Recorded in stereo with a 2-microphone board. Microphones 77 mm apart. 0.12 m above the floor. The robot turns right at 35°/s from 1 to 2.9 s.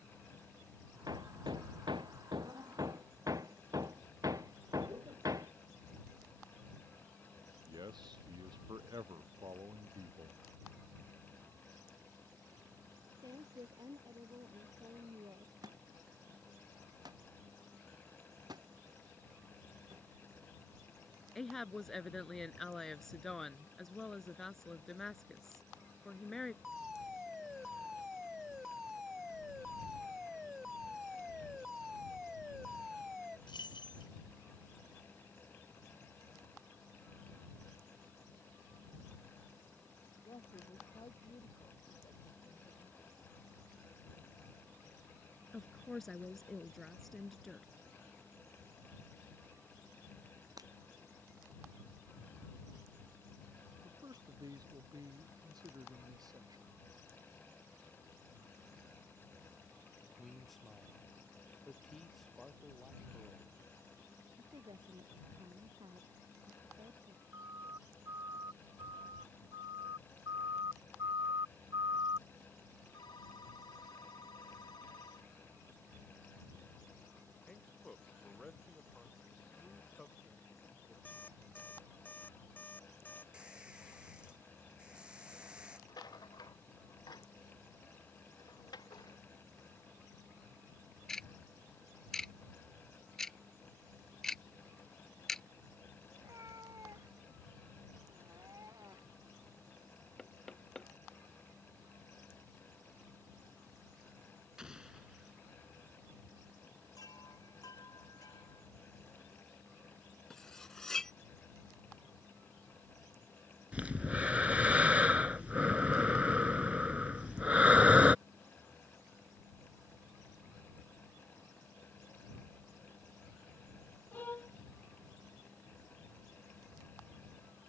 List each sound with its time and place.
1.1 s hammering: 65° right (ahead or behind); by 5.5 s 50° right (ahead or behind)
7.7 s a man speaking: 70° right (ahead or behind)
13.2 s a woman speaking: 65° right (ahead or behind)
15.6 s a thud: 65° right (ahead or behind)
21.4 s a woman speaking: 5° left (ahead or behind)
26.6 s a fire alarm: 5° right (ahead or behind)
33.5 s keys jangling: 85° left
40.2 s a woman speaking: 70° left (ahead or behind)
45.5 s a woman speaking: 5° left (ahead or behind)
50.6 s breaking glass: 55° right (ahead or behind)
53.8 s a man speaking: 55° right (ahead or behind)
60.0 s a man speaking: 5° left (ahead or behind)
64.4 s a woman speaking: 80° right
67.3 s a siren: 25° right (ahead or behind); by 72.2 s 60° right (ahead or behind)
72.9 s a phone ringing: 70° left (ahead or behind)
77.5 s a man speaking: 5° left (ahead or behind)
81.0 s an alarm clock: 25° left (ahead or behind)
83.3 s a squeak: 15° right (ahead or behind)
85.9 s a rattle: 65° left (ahead or behind)
91.1 s ticking: 5° left (ahead or behind)
96.2 s a cat meowing: 50° right (ahead or behind)
100.2 s knocking: 10° left (ahead or behind)
104.6 s an explosion: 10° right (ahead or behind)
107.0 s a chime: 55° left (ahead or behind)
110.3 s cutlery clinking: 5° left (ahead or behind)
113.7 s breathing: 20° right (ahead or behind)
124.1 s a violin: 30° left (ahead or behind)